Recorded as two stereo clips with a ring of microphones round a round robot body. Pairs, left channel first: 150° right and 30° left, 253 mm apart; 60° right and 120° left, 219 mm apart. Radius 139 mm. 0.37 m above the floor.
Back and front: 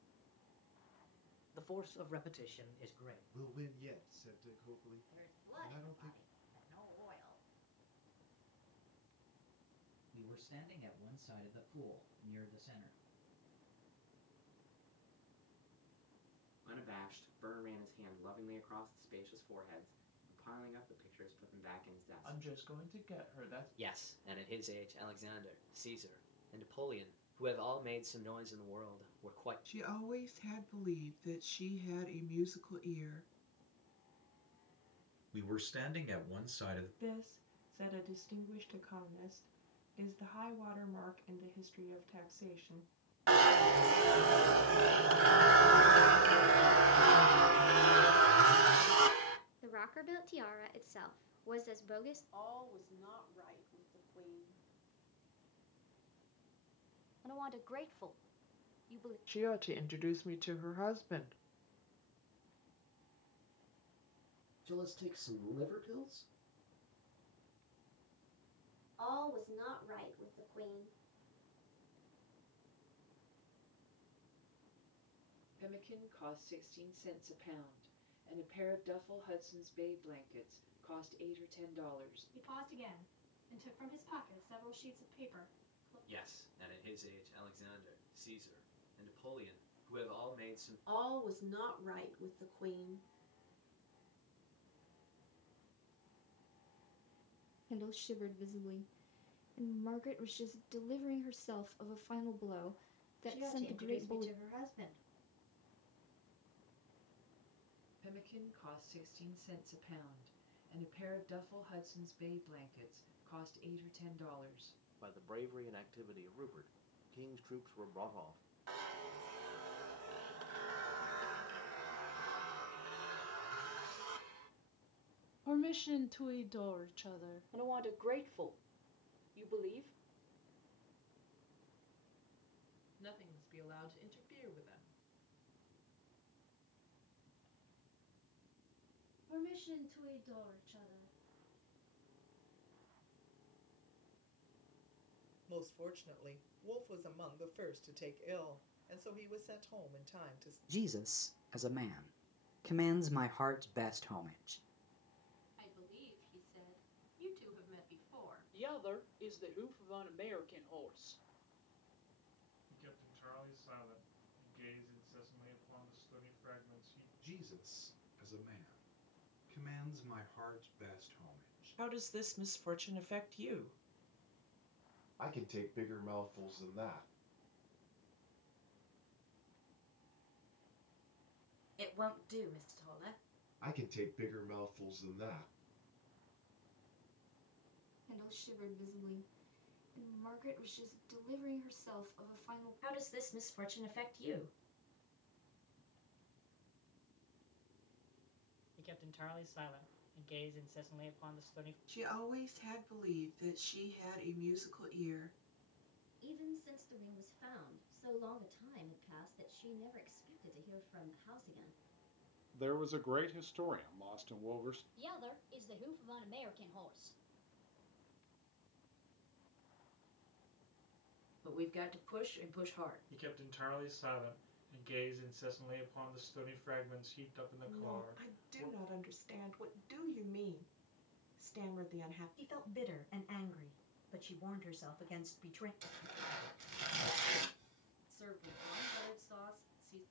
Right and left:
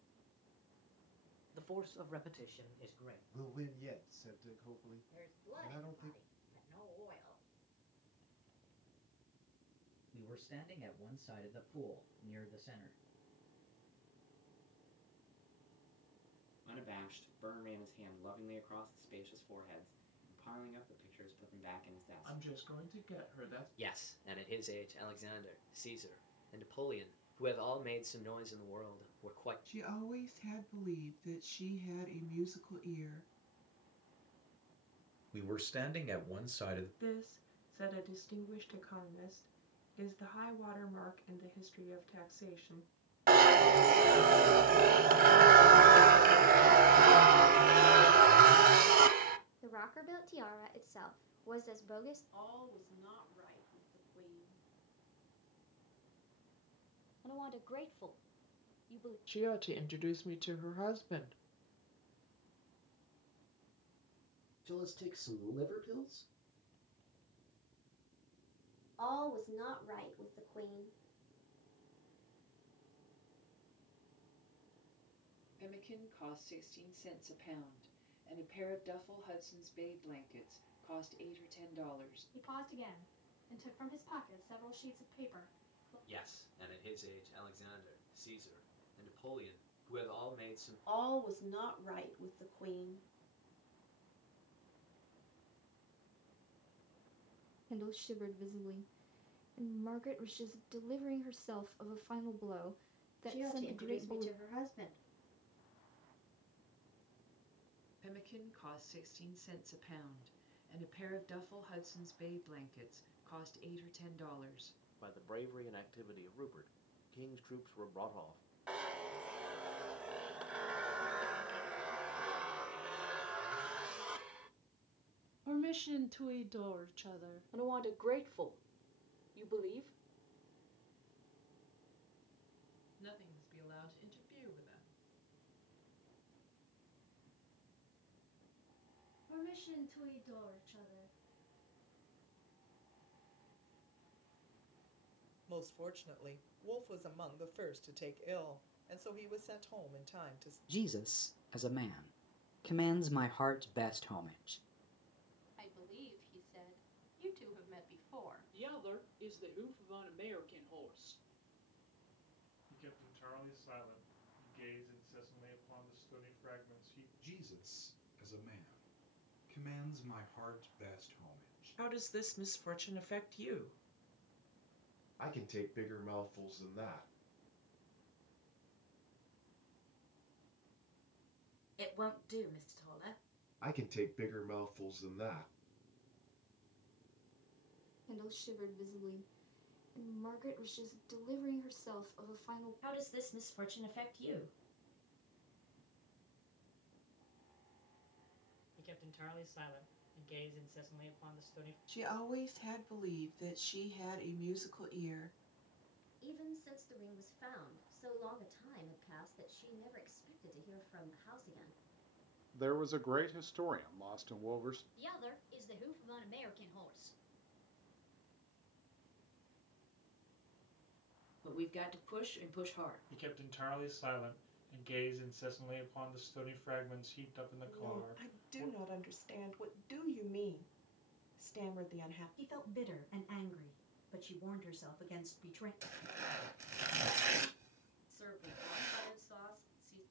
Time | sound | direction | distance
1.5 | a man speaking | 135° left | 1.1 m
3.3 | a man speaking | 15° left | 3.5 m
5.1 | a woman speaking | 10° right | 6 m
10.1 | a man speaking | 30° left | 3.5 m
16.6 | a man speaking | 5° right | 4 m
22.2 | a woman speaking | 50° right | 2 m
23.8 | a man speaking | 20° right | 1.4 m
29.6 | a woman speaking | 110° right | 2 m
35.3 | a man speaking | 40° left | 2.5 m
37.0 | a woman speaking | 30° right | 2.5 m
43.3 | a zipper | 70° left | 0.8 m
49.6 | a woman speaking | 130° right | 1.0 m
52.3 | a woman speaking | 75° right | 2.5 m
57.2 | a woman speaking | 60° right | 0.9 m
59.3 | a woman speaking | 80° right | 1.0 m
64.7 | a man speaking | 5° left | 3.5 m
69.0 | a woman speaking | 15° left | 2.5 m
75.6 | a woman speaking | 5° right | 6 m
82.3 | a woman speaking | 10° left | 3.5 m
86.1 | a man speaking | straight ahead | 4 m
90.9 | a woman speaking | 5° right | 3 m
97.7 | a woman speaking | 160° right | 0.9 m
103.3 | a woman speaking | 15° left | 5.5 m
108.0 | a woman speaking | 30° left | 3 m
115.0 | a man speaking | 20° right | 1.1 m
118.7 | a zipper | 35° left | 0.7 m
125.5 | a woman speaking | 155° left | 0.9 m
127.5 | a woman speaking | 65° left | 1.2 m
133.0 | a woman speaking | 100° right | 2.5 m
139.3 | a woman speaking | 25° right | 3 m
145.5 | a woman speaking | 75° left | 1.2 m
150.7 | a man speaking | 25° right | 0.8 m
155.6 | a woman speaking | 25° left | 3 m
158.5 | a woman speaking | 155° left | 1.5 m
162.7 | a man speaking | 15° right | 2.5 m
167.2 | a man speaking | 15° right | 4.5 m
171.8 | a woman speaking | 30° right | 1.4 m
175.2 | a man speaking | 35° right | 1.6 m
181.8 | a woman speaking | 25° right | 3 m
183.6 | a man speaking | 25° left | 5 m
188.1 | a woman speaking | 15° left | 3.5 m
192.8 | a woman speaking | 115° right | 2.0 m
198.8 | a man speaking | 100° right | 2.0 m
201.9 | a woman speaking | 10° left | 3 m
206.2 | a woman speaking | 15° left | 5 m
212.5 | a man speaking | 70° left | 0.8 m
215.0 | a woman speaking | 40° right | 1.8 m
221.4 | a woman speaking | straight ahead | 3.5 m
223.1 | a man speaking | straight ahead | 3.5 m
227.7 | a woman speaking | 10° right | 2.5 m
232.4 | a woman speaking | 95° right | 2 m
235.8 | tearing paper | 40° left | 1.5 m
238.1 | a woman speaking | 15° right | 4 m